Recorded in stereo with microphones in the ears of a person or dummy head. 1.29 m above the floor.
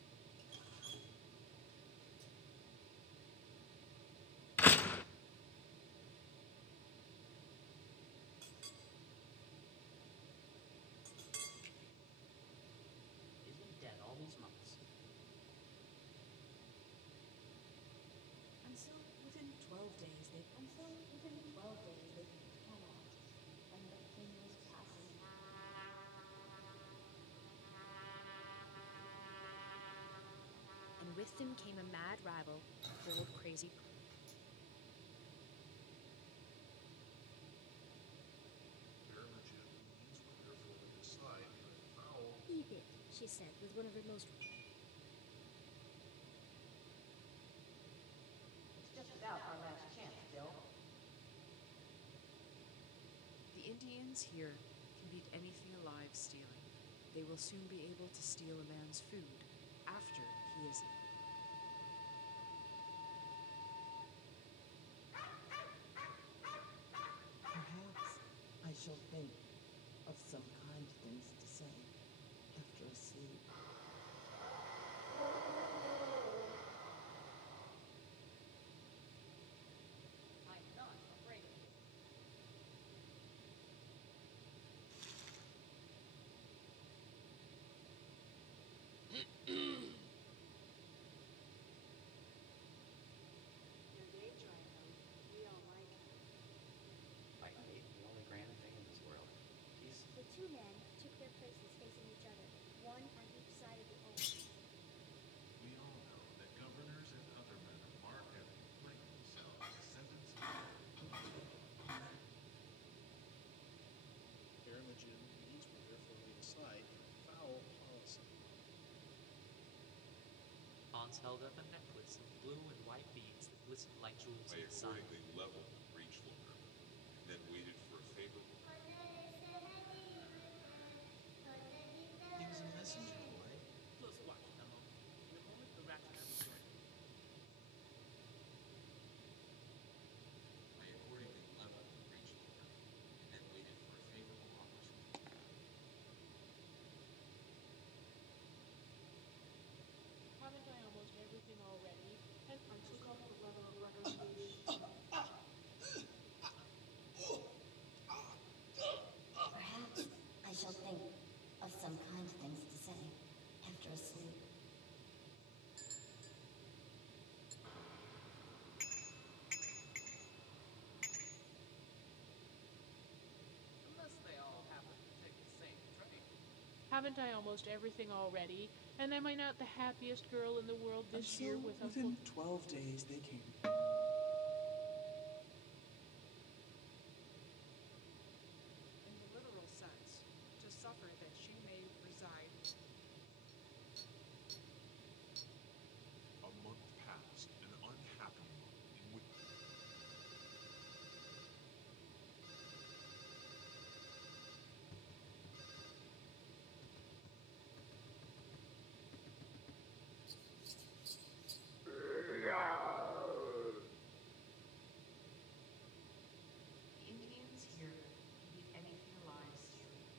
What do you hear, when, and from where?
0.4 s dripping: 75° right (ahead or behind), 2.5 m
4.6 s a door slam: 20° left (ahead or behind), 0.6 m
8.4 s a clink: 70° right (ahead or behind), 4 m
11.6 s a finger snap: 50° right (ahead or behind), 4 m
13.4 s a man speaking: 10° right (ahead or behind), 3.5 m
18.6 s a woman speaking: 45° right (ahead or behind), 1.8 m
20.6 s a woman speaking: 5° right (ahead or behind), 6 m
25.2 s a trumpet: 75° right (ahead or behind), 10 m
31.0 s a woman speaking: 65° left (ahead or behind), 0.5 m
32.8 s dripping: 60° right (ahead or behind), 3.5 m
39.1 s a man speaking: 85° right, 6 m
42.5 s a woman speaking: 55° left (ahead or behind), 0.6 m
44.4 s dishes clattering: 10° right (ahead or behind), 8 m
48.8 s a man speaking: centre (ahead or behind), 6 m
53.5 s a woman speaking: 70° left (ahead or behind), 0.7 m
59.9 s a flute: 80° right, 1.2 m
65.1 s a dog barking: 55° left (ahead or behind), 1.8 m
67.5 s a woman speaking: 45° left (ahead or behind), 1.5 m
73.5 s breathing: 60° right (ahead or behind), 5.5 m
80.5 s a woman speaking: 40° right (ahead or behind), 4 m
84.9 s crumpling: 75° right (ahead or behind), 9.5 m
89.1 s throat clearing: 30° right (ahead or behind), 0.9 m
93.9 s a woman speaking: 60° right (ahead or behind), 3.5 m
97.4 s a man speaking: 35° right (ahead or behind), 4 m
100.1 s a woman speaking: 10° right (ahead or behind), 1.0 m
104.2 s a clunk: 50° left (ahead or behind), 2.5 m
105.6 s a man speaking: 80° right, 8 m
109.4 s a squeak: 20° left (ahead or behind), 6 m
111.0 s a drawer: 30° right (ahead or behind), 3 m
114.7 s a man speaking: 50° left (ahead or behind), 2 m
120.9 s a man speaking: 70° right (ahead or behind), 1.7 m
124.5 s a man speaking: 85° right, 4.5 m
128.6 s singing: 60° right (ahead or behind), 9.5 m
132.4 s a man speaking: 75° right (ahead or behind), 8.5 m
133.8 s a man speaking: 70° right (ahead or behind), 3.5 m
136.1 s a whoosh: 65° right (ahead or behind), 2.5 m
140.8 s a man speaking: 75° right (ahead or behind), 8 m
145.1 s a dropped coin: 10° right (ahead or behind), 0.8 m
150.4 s a woman speaking: 30° right (ahead or behind), 1.1 m
152.7 s a woman speaking: 75° right (ahead or behind), 6 m
154.0 s a shout: 40° right (ahead or behind), 2.5 m
159.5 s a woman speaking: 25° right (ahead or behind), 8 m
165.8 s a bell: 20° right (ahead or behind), 0.8 m
167.6 s a bicycle bell: 5° left (ahead or behind), 8 m
173.8 s a woman speaking: 55° left (ahead or behind), 2.5 m
176.9 s a woman speaking: 40° right (ahead or behind), 0.5 m
181.1 s a woman speaking: 45° left (ahead or behind), 2 m
183.6 s a guitar: 10° left (ahead or behind), 0.8 m
189.1 s a woman speaking: 70° left (ahead or behind), 1.4 m
192.6 s a clink: 30° right (ahead or behind), 0.8 m
196.4 s a man speaking: 55° right (ahead or behind), 1.6 m
199.3 s a ringtone: 30° right (ahead or behind), 9.5 m
204.9 s tapping: 65° left (ahead or behind), 2 m
210.3 s scissors: 70° right (ahead or behind), 7 m
211.9 s a scream: centre (ahead or behind), 1.1 m
217.0 s a woman speaking: 10° left (ahead or behind), 8.5 m